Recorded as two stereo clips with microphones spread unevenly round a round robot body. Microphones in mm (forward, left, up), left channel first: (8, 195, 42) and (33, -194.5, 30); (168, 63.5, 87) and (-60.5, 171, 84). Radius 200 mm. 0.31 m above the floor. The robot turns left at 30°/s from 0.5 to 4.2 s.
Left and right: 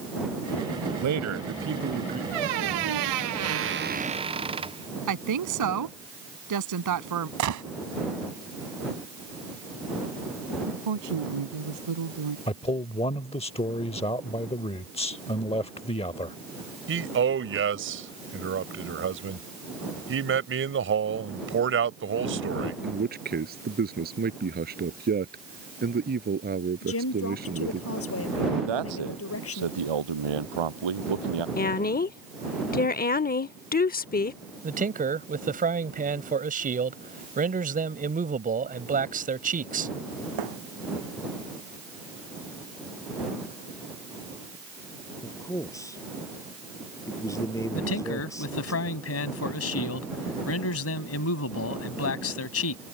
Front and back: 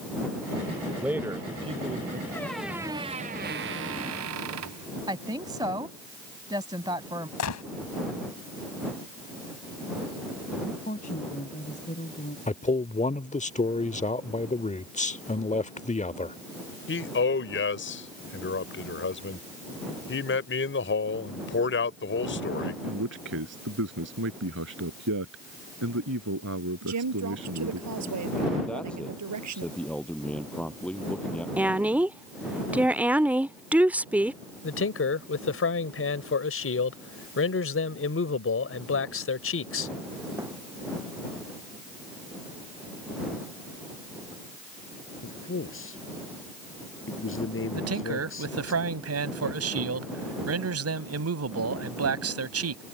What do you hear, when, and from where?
1.0 s a man speaking: 120° right; by 2.2 s 155° right
2.3 s a squeak: 105° right; by 4.9 s 165° right
5.1 s a woman speaking: 130° right
7.4 s a gunshot: 40° right
10.7 s a woman speaking: 90° right
12.5 s a man speaking: 25° left
16.9 s a man speaking: 40° right
22.8 s a man speaking: 155° right
26.8 s a woman speaking: 150° left
28.7 s a man speaking: 110° right
31.6 s a woman speaking: 85° left
34.6 s a man speaking: 25° right
40.4 s a thud: 120° right
45.2 s a man speaking: 10° left
47.7 s a man speaking: 145° left